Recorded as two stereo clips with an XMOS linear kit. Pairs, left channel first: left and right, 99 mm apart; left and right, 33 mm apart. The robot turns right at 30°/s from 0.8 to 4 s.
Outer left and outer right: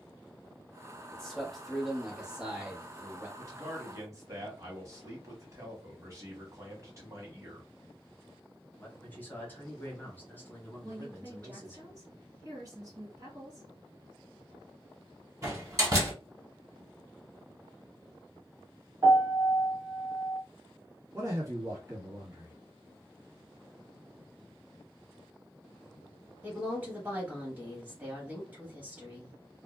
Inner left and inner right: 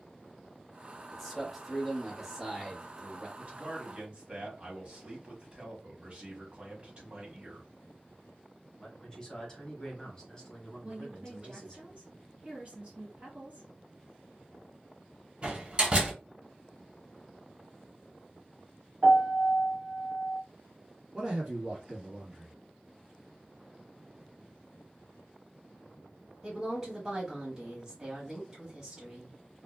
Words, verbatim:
It swept through them like a scythe through rut. To guard against that, I will sleep with the telephone receiver clamped to my ear. But when she saw a tiny gray mouse nestling among the ribbons and laces. Here are some smooth pebbles. Why have you locked in the laundry? They belong to the bygone days. They are linked with history.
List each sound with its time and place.
1.1 s a man speaking: 5° left (ahead or behind), 1.0 m; by 3.3 s 15° right (ahead or behind), 1.0 m
3.4 s a man speaking: 35° right (ahead or behind), 1.1 m; by 7.7 s 30° right (ahead or behind), 1.1 m
8.8 s a man speaking: 20° left (ahead or behind), 1.0 m
10.8 s a woman speaking: 35° right (ahead or behind), 2.0 m
15.4 s a door slam: 30° right (ahead or behind), 1.3 m
19.0 s a piano: 35° right (ahead or behind), 1.2 m
21.1 s a man speaking: 30° right (ahead or behind), 1.7 m
26.4 s a woman speaking: 15° right (ahead or behind), 1.1 m